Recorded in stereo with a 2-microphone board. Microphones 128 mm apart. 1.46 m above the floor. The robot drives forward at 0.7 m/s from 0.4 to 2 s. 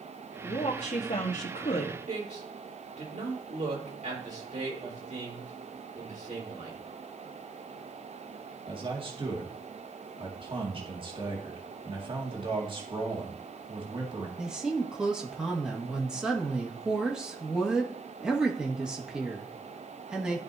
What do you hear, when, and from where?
0.4 s a woman speaking: 60° left (ahead or behind), 1.3 m; by 2.0 s 70° left (ahead or behind), 1.2 m
2.1 s a man speaking: 70° right (ahead or behind), 3.5 m
8.7 s a man speaking: 45° right (ahead or behind), 2.0 m
14.4 s a woman speaking: 5° right (ahead or behind), 1.6 m